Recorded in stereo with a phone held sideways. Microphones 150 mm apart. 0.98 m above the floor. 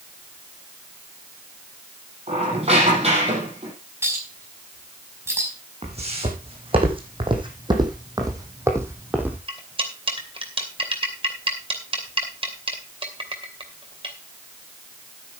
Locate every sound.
2.3 s a squeak: 45° right (ahead or behind), 6.5 m
4.0 s a clink: 15° right (ahead or behind), 6.5 m
5.8 s footsteps: 45° right (ahead or behind), 3.5 m; by 9.4 s 10° right (ahead or behind), 2.5 m
9.5 s cutlery clinking: 40° right (ahead or behind), 2.5 m